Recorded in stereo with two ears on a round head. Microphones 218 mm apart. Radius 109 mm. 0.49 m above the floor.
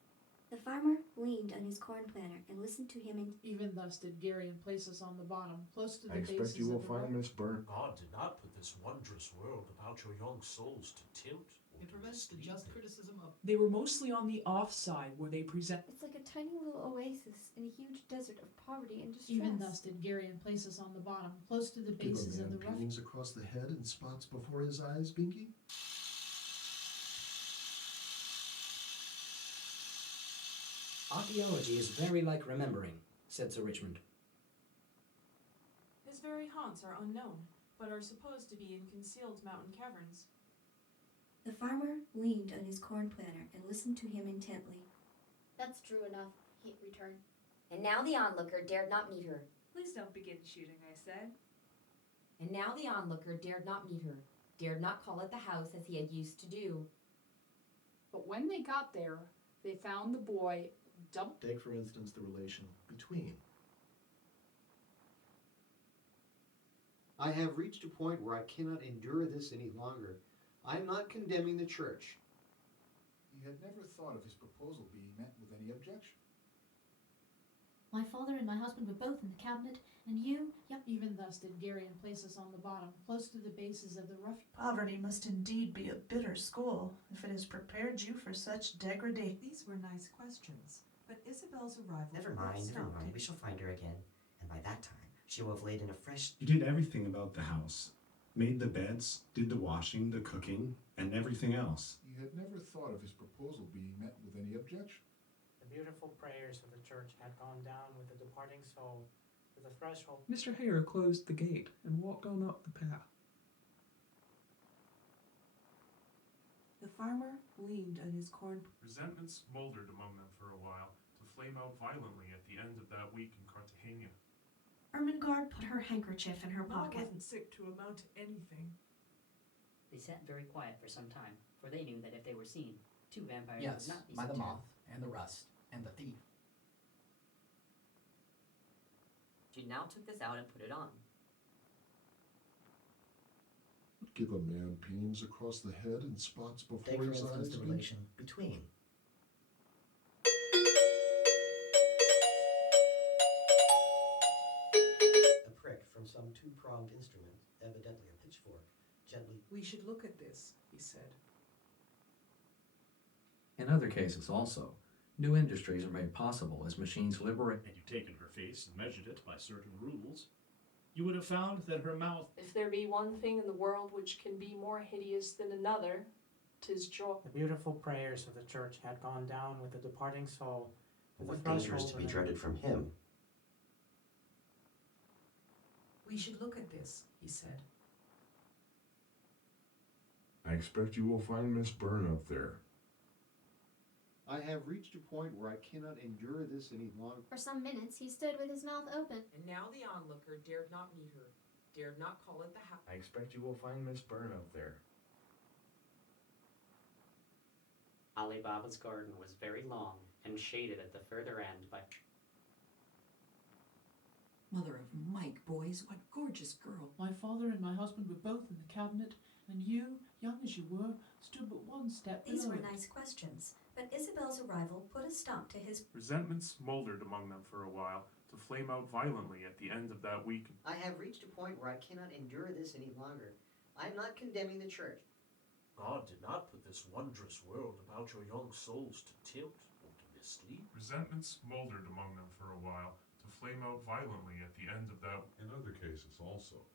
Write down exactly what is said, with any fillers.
The farmer leaned on his corn planter and listened to him in... Even thus did Geryon place us on the bottom, close to the bases of the I expect you will find Miss Burke. God did not put this wondrous world about your young souls to tilt. It prevents the just criticism of... They were mostly on the offside, where they present... It's like a tiny little oasis in a huge desert of poverty and distress. Even thus did Geryon place us on the bottom, close to the bases of the rough... Beams across the head and spots before his eyes, Binky? Archaeology is very like remembering, said Sir Richmond. His very haunts are unknown, but are supposed to be in concealed mountain caverns. The farmer leaned on his corn planter and listened to him intently. That's true enough, he returned. And now the onlooker dared not meet her. Please don't begin shooting, I said. And now the onlooker dared not meet her, dared not call at the house as he had used to do. But when they got there, they found the boy dumped. Take, for instance, the relation between. I have reached a point where I cannot endure this any longer. I am not condemning the church. He had never thought of his proposal being met with any objection. My father and my husband were both in the cabinet, and you, yep. Even thus did Geryon place us on the bottom, close to the bases of the rough... Poverty must indeed be a bitter school, if it has prepared you for such degradation. These were nice questions, but Isabel's arrival... Never mind, never mind, we shall find her again, and by that time, she will have laid in a fresh... You did everything about the house. Made the beds, did the washing, the cooking, and everything else. He had never thought of his proposal being met with any objection. The beautiful prayers of the church had gone down with the departing soul to the threshold. Mister Hare closed the gate and walked on up the path. The farmer leaned on his corn. Resentment smoldered among them for a while, to flame out violently at the end of that week in Cartagena. Ermengarde put her handkerchief in her pocket. Mom wasn't sick to amount to anything. They sat very quiet for some time, for they knew that if they were seen, two vampires yes, would not be by the moth, and the rust, and the thief. She now took this out and put it on. Give a man pains across the head and spots before Take his eyes. Take, for instance, the relation between. From some two-pronged instrument, evidently a pitchfork, gently... We should look at this, he said. In other cases also, new industries are made possible as machines liberate... Had you taken her face and measured it by certain rules, you would have found that her mouth... If there be one thing in the world which can be more hideous than another, 'tis joy. The beautiful prayers of the church had gone down with the departing soul. What danger is to be dreaded from him? We should look at this, he said. I expect you will find Miss Byrne up there. I have reached a point where I cannot endure this any longer. For some minutes he stood with his mouth open. And now the onlooker dared not meet her, dared not call at the house. I expect you will find Miss Byrne up there. Ali Baba's garden was very long and shaded at the further end by... Mother of Mike, boys, what gorgeous girl. My father and my husband were both in the cabinet, and you, young as you were, stood but one step below. These were nice questions, but Isabel's arrival put a stop to his... Resentment smoldered among them for a while, to flame out violently at the end of that week. I have reached a point where I cannot endure this any longer. I am not condemning the church. God did not put this wondrous world about your young souls to tilt or to mislead. Resentment smoldered among them for a while, to flame out violently at the end of that... In other cases also.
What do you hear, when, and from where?
0.5 s a woman speaking: 5° left (ahead or behind), 0.9 m
3.4 s a woman speaking: 20° right (ahead or behind), 0.8 m
6.1 s a man speaking: 25° right (ahead or behind), 1.2 m
7.7 s a man speaking: 40° left (ahead or behind), 1.7 m
11.8 s a man speaking: 25° left (ahead or behind), 1.7 m
13.4 s a woman speaking: 30° right (ahead or behind), 0.8 m
15.9 s a woman speaking: 15° left (ahead or behind), 1.1 m
19.3 s a woman speaking: 25° left (ahead or behind), 1.0 m
21.9 s a man speaking: 60° left (ahead or behind), 1.6 m
25.7 s a camera shutter: 50° left (ahead or behind), 1.4 m
31.1 s a man speaking: 25° right (ahead or behind), 0.8 m
36.0 s a woman speaking: 15° left (ahead or behind), 1.5 m
41.5 s a woman speaking: 30° left (ahead or behind), 1.5 m
45.6 s a woman speaking: 50° left (ahead or behind), 1.4 m
47.7 s a woman speaking: 40° left (ahead or behind), 1.4 m
49.7 s a woman speaking: 40° left (ahead or behind), 1.3 m
52.4 s a woman speaking: 25° left (ahead or behind), 1.2 m
58.1 s a woman speaking: centre (ahead or behind), 0.9 m
61.4 s a man speaking: 45° left (ahead or behind), 1.1 m
67.2 s a man speaking: 20° right (ahead or behind), 1.1 m
73.3 s a man speaking: 25° left (ahead or behind), 1.4 m
77.9 s a woman speaking: 25° right (ahead or behind), 1.0 m
80.9 s a woman speaking: 20° left (ahead or behind), 0.8 m
84.5 s a woman speaking: 15° right (ahead or behind), 1.4 m
89.4 s a woman speaking: 10° right (ahead or behind), 1.5 m
92.1 s a man speaking: 40° left (ahead or behind), 1.8 m
96.4 s a man speaking: 45° left (ahead or behind), 1.0 m
102.0 s a man speaking: 30° right (ahead or behind), 1.0 m
105.6 s a man speaking: 35° left (ahead or behind), 1.5 m
110.3 s a woman speaking: 30° left (ahead or behind), 0.7 m
116.8 s a woman speaking: 10° left (ahead or behind), 0.7 m
118.8 s a man speaking: 45° left (ahead or behind), 1.8 m
124.9 s a woman speaking: 45° left (ahead or behind), 1.8 m
126.7 s a woman speaking: 30° left (ahead or behind), 1.6 m
129.9 s a man speaking: 35° left (ahead or behind), 1.1 m
133.6 s a man speaking: centre (ahead or behind), 1.4 m
139.5 s a man speaking: centre (ahead or behind), 1.1 m
144.0 s a man speaking: 30° right (ahead or behind), 0.9 m
146.8 s a man speaking: 50° left (ahead or behind), 1.8 m
150.2 s a doorbell: 10° left (ahead or behind), 1.1 m
155.4 s a man speaking: 45° left (ahead or behind), 1.7 m
159.5 s a woman speaking: 25° right (ahead or behind), 1.3 m
163.6 s a man speaking: 35° left (ahead or behind), 0.9 m
167.6 s a man speaking: 35° right (ahead or behind), 0.9 m
172.4 s a woman speaking: 35° left (ahead or behind), 1.5 m
177.2 s a man speaking: 20° right (ahead or behind), 0.7 m
181.2 s a man speaking: 15° left (ahead or behind), 1.4 m
186.1 s a woman speaking: 45° left (ahead or behind), 1.7 m
190.4 s a man speaking: 35° left (ahead or behind), 1.6 m
194.3 s a man speaking: 30° right (ahead or behind), 1.1 m
197.3 s a woman speaking: 15° left (ahead or behind), 0.8 m
199.3 s a woman speaking: 50° left (ahead or behind), 1.3 m
202.9 s a man speaking: 50° left (ahead or behind), 1.4 m
208.2 s a man speaking: 10° left (ahead or behind), 1.1 m
211.9 s a finger snap: 50° left (ahead or behind), 1.7 m
214.5 s a woman speaking: 30° right (ahead or behind), 1.0 m
217.0 s a woman speaking: 20° right (ahead or behind), 1.2 m
222.2 s a woman speaking: 50° left (ahead or behind), 1.5 m
225.9 s a man speaking: 10° left (ahead or behind), 0.7 m
230.6 s a man speaking: 5° right (ahead or behind), 1.4 m
235.8 s a man speaking: 10° right (ahead or behind), 1.1 m
240.7 s a man speaking: 50° left (ahead or behind), 1.8 m
245.4 s a man speaking: 30° left (ahead or behind), 1.8 m